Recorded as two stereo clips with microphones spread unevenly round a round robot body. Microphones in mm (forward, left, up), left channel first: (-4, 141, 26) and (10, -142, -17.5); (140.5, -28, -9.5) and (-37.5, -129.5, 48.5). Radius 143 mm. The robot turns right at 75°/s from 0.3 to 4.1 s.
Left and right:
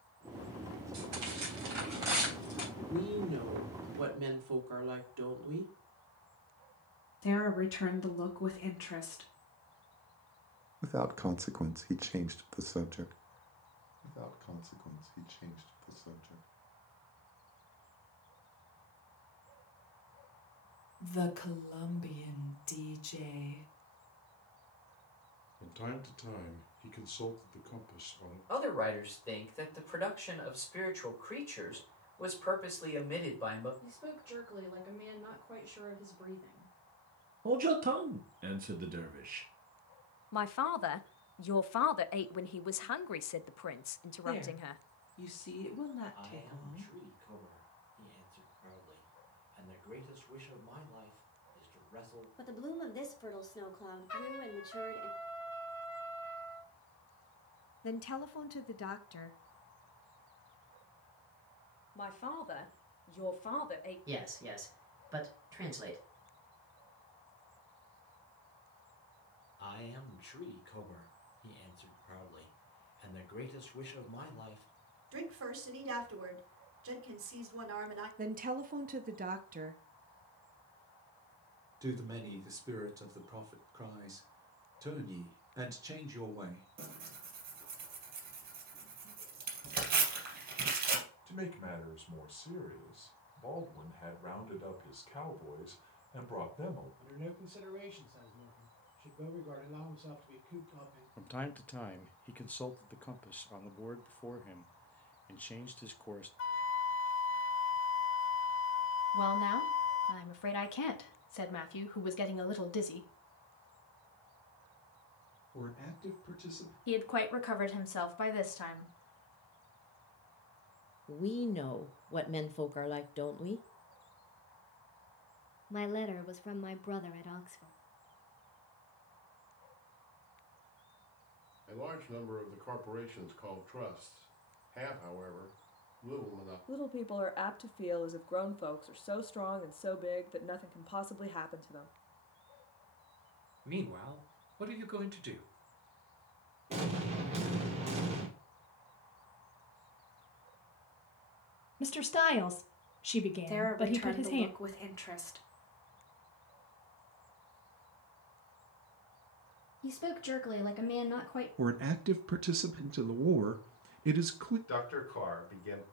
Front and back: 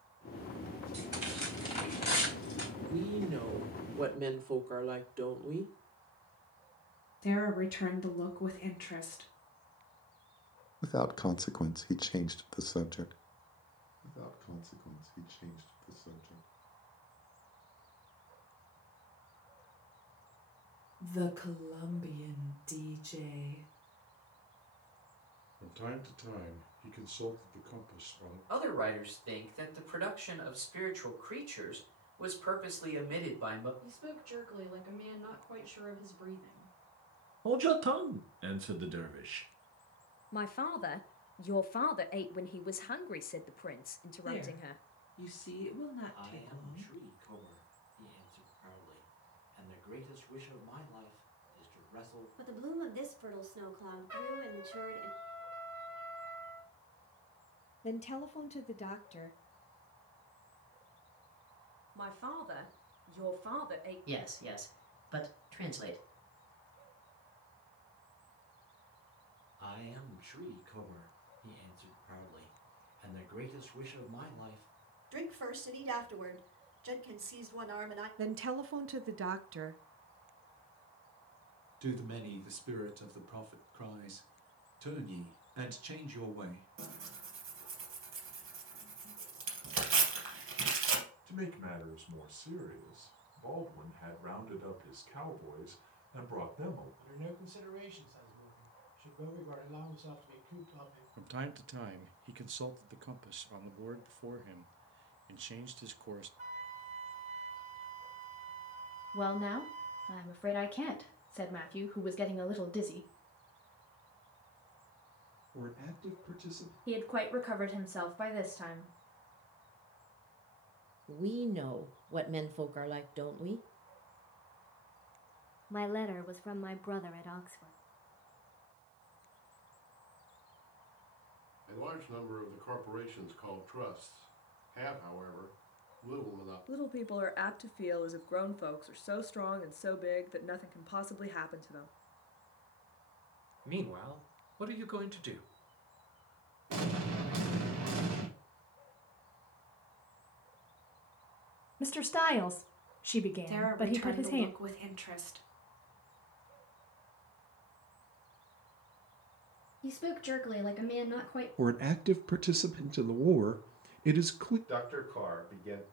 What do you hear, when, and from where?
0.9 s tearing paper: 90° right, 4.5 m; by 2.7 s 40° left, 4.5 m
2.8 s a woman speaking: 160° left, 2 m; by 5.7 s 100° right, 2 m
7.2 s a woman speaking: 50° left, 1.5 m
10.8 s a man speaking: 15° right, 0.7 m
14.0 s a man speaking: 80° left, 1.4 m
21.0 s a woman speaking: 125° left, 2 m
25.6 s a man speaking: 155° left, 2 m
28.5 s a man speaking: 175° left, 4.5 m
33.8 s a woman speaking: 170° right, 3 m
37.5 s a man speaking: 130° right, 1.1 m
40.3 s a man speaking: 60° left, 0.6 m
44.2 s a woman speaking: 55° left, 1.5 m
46.1 s a man speaking: straight behind, 4 m
52.4 s a woman speaking: 170° left, 1.8 m
54.1 s a trumpet: 130° left, 3 m
57.8 s a woman speaking: 60° left, 0.9 m
62.0 s a man speaking: 160° left, 1.3 m
64.1 s a man speaking: 165° right, 4.5 m
69.6 s a man speaking: 150° left, 3 m
75.1 s a woman speaking: 130° right, 2.5 m
78.2 s a woman speaking: 135° right, 0.9 m
81.8 s a man speaking: 165° right, 2 m
86.8 s tearing paper: 150° right, 3 m
91.3 s a man speaking: 165° left, 3.5 m
97.0 s a man speaking: 160° right, 3 m
101.2 s a man speaking: 175° right, 0.8 m
106.4 s a flute: 140° left, 0.5 m
109.1 s a woman speaking: 100° left, 1.6 m
115.5 s a man speaking: 155° left, 2.5 m
116.9 s a woman speaking: 120° left, 1.5 m
121.1 s a woman speaking: 155° left, 0.6 m
125.7 s a woman speaking: 40° left, 0.8 m
131.7 s a man speaking: 170° right, 3.5 m
136.7 s a woman speaking: 15° left, 0.8 m
143.7 s a man speaking: 135° right, 1.8 m
146.7 s an explosion: 155° right, 2 m
151.8 s a woman speaking: 35° left, 0.9 m
153.5 s a woman speaking: 175° left, 1.7 m
159.8 s a woman speaking: 65° left, 1.5 m
161.6 s a man speaking: 100° right, 0.7 m
164.7 s a man speaking: 135° left, 3.5 m